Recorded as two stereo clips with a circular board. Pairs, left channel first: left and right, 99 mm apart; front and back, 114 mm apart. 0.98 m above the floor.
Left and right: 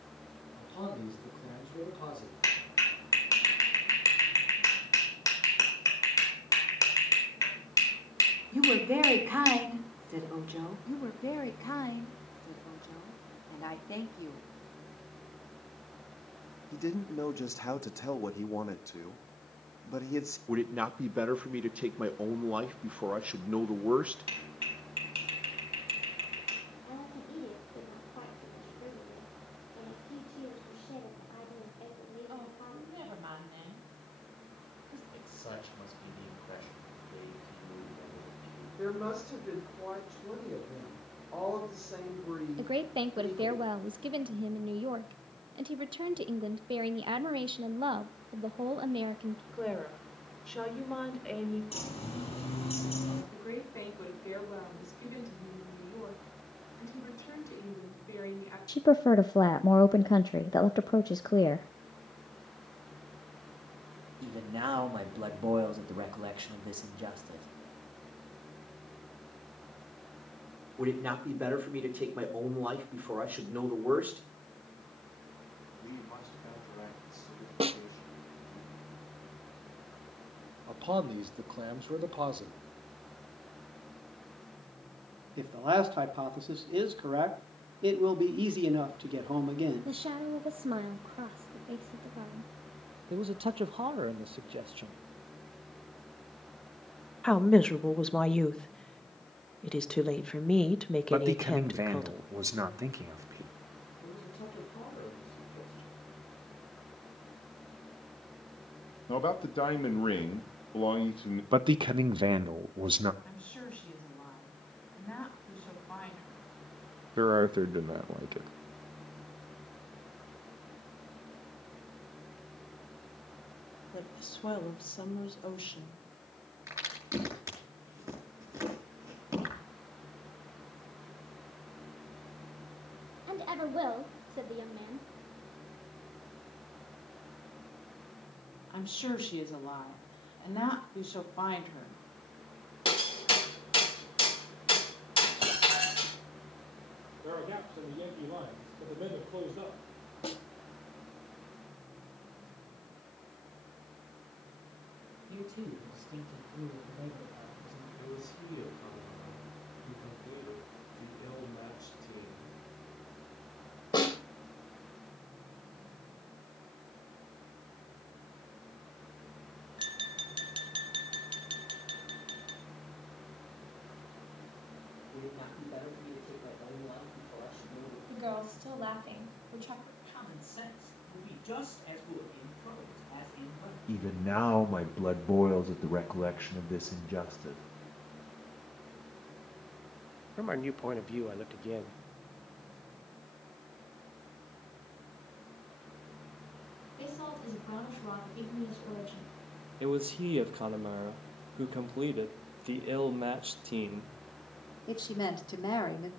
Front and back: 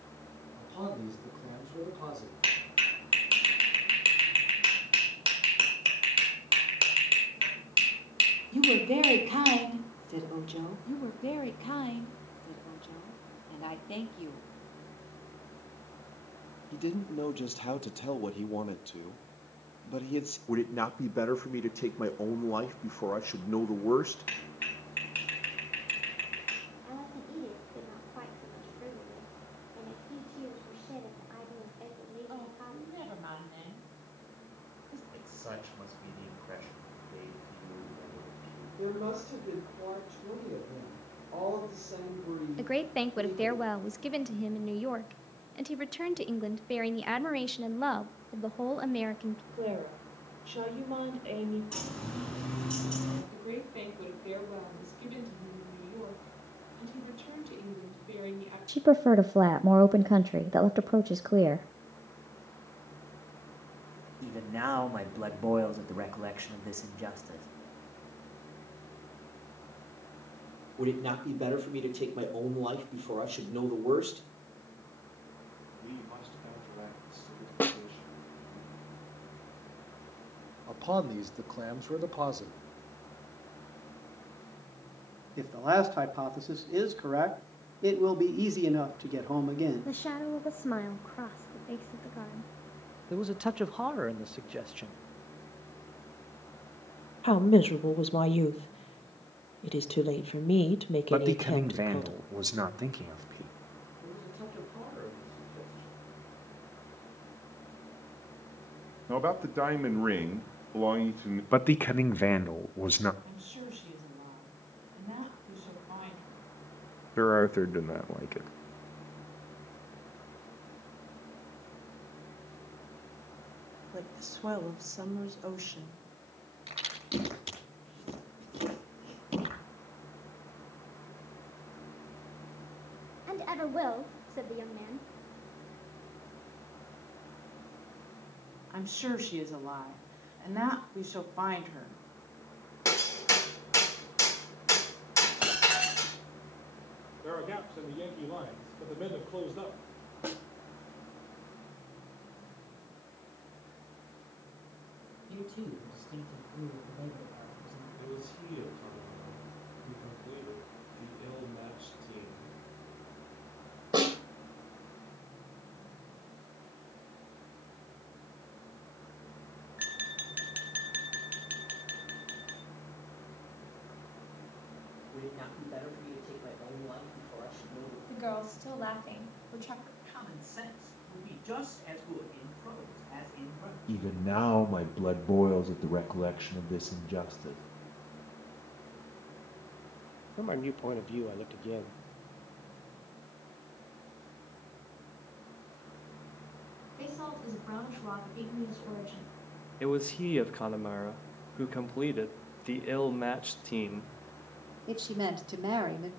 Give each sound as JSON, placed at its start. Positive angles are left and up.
{"t": 0.6, "sound": "a man speaking", "azimuth_deg": 120, "distance_m": 8.0}
{"t": 2.4, "sound": "a clap", "azimuth_deg": 140, "distance_m": 4.0}
{"t": 8.5, "sound": "a woman speaking", "azimuth_deg": -160, "distance_m": 3.0}
{"t": 10.9, "sound": "a woman speaking", "azimuth_deg": 35, "distance_m": 1.6}
{"t": 16.7, "sound": "a man speaking", "azimuth_deg": 30, "distance_m": 1.1}
{"t": 20.5, "sound": "a man speaking", "azimuth_deg": -30, "distance_m": 0.9}
{"t": 24.3, "sound": "a clap", "azimuth_deg": -75, "distance_m": 4.5}
{"t": 26.8, "sound": "a woman speaking", "azimuth_deg": 100, "distance_m": 2.5}
{"t": 32.3, "sound": "a woman speaking", "azimuth_deg": -125, "distance_m": 7.0}
{"t": 35.1, "sound": "a man speaking", "azimuth_deg": 110, "distance_m": 5.5}
{"t": 38.8, "sound": "a woman speaking", "azimuth_deg": 175, "distance_m": 4.0}
{"t": 42.6, "sound": "a woman speaking", "azimuth_deg": -90, "distance_m": 0.8}
{"t": 49.5, "sound": "a woman speaking", "azimuth_deg": 175, "distance_m": 2.5}
{"t": 51.7, "sound": "a bird", "azimuth_deg": 85, "distance_m": 9.5}
{"t": 53.3, "sound": "a woman speaking", "azimuth_deg": 145, "distance_m": 8.5}
{"t": 58.7, "sound": "a woman speaking", "azimuth_deg": 125, "distance_m": 0.5}
{"t": 64.2, "sound": "a man speaking", "azimuth_deg": -115, "distance_m": 2.0}
{"t": 70.8, "sound": "a man speaking", "azimuth_deg": -165, "distance_m": 3.0}
{"t": 75.8, "sound": "a man speaking", "azimuth_deg": 140, "distance_m": 8.5}
{"t": 77.6, "sound": "a snare drum", "azimuth_deg": -75, "distance_m": 0.6}
{"t": 80.7, "sound": "a man speaking", "azimuth_deg": -125, "distance_m": 1.0}
{"t": 85.4, "sound": "a man speaking", "azimuth_deg": -120, "distance_m": 1.6}
{"t": 89.8, "sound": "a woman speaking", "azimuth_deg": -70, "distance_m": 0.7}
{"t": 93.1, "sound": "a man speaking", "azimuth_deg": -100, "distance_m": 0.6}
{"t": 97.2, "sound": "a woman speaking", "azimuth_deg": 10, "distance_m": 1.0}
{"t": 101.1, "sound": "a man speaking", "azimuth_deg": -135, "distance_m": 1.2}
{"t": 104.0, "sound": "a man speaking", "azimuth_deg": 105, "distance_m": 9.5}
{"t": 109.1, "sound": "a man speaking", "azimuth_deg": 110, "distance_m": 1.2}
{"t": 111.5, "sound": "a man speaking", "azimuth_deg": -70, "distance_m": 0.8}
{"t": 113.2, "sound": "a woman speaking", "azimuth_deg": 165, "distance_m": 5.5}
{"t": 117.2, "sound": "a man speaking", "azimuth_deg": -65, "distance_m": 0.7}
{"t": 123.9, "sound": "a woman speaking", "azimuth_deg": 120, "distance_m": 1.6}
{"t": 126.7, "sound": "a crack", "azimuth_deg": -150, "distance_m": 7.0}
{"t": 133.3, "sound": "a woman speaking", "azimuth_deg": -120, "distance_m": 1.8}
{"t": 138.7, "sound": "a woman speaking", "azimuth_deg": 115, "distance_m": 2.5}
{"t": 142.8, "sound": "hammering", "azimuth_deg": 60, "distance_m": 1.7}
{"t": 145.4, "sound": "dishes clattering", "azimuth_deg": -100, "distance_m": 4.0}
{"t": 147.2, "sound": "a man speaking", "azimuth_deg": -95, "distance_m": 3.5}
{"t": 150.2, "sound": "a snare drum", "azimuth_deg": 110, "distance_m": 1.1}
{"t": 155.3, "sound": "a man speaking", "azimuth_deg": -140, "distance_m": 5.5}
{"t": 158.0, "sound": "a man speaking", "azimuth_deg": 135, "distance_m": 10.0}
{"t": 163.9, "sound": "a snare drum", "azimuth_deg": 130, "distance_m": 4.0}
{"t": 169.8, "sound": "tapping", "azimuth_deg": -110, "distance_m": 1.6}
{"t": 175.1, "sound": "a man speaking", "azimuth_deg": 85, "distance_m": 4.5}
{"t": 178.1, "sound": "a woman speaking", "azimuth_deg": -65, "distance_m": 4.5}
{"t": 179.8, "sound": "a man speaking", "azimuth_deg": 105, "distance_m": 8.5}
{"t": 183.9, "sound": "a man speaking", "azimuth_deg": 25, "distance_m": 1.1}
{"t": 190.4, "sound": "a man speaking", "azimuth_deg": 5, "distance_m": 0.7}
{"t": 197.0, "sound": "a woman speaking", "azimuth_deg": 105, "distance_m": 9.0}
{"t": 199.8, "sound": "a man speaking", "azimuth_deg": -80, "distance_m": 1.0}
{"t": 204.9, "sound": "a woman speaking", "azimuth_deg": 130, "distance_m": 1.8}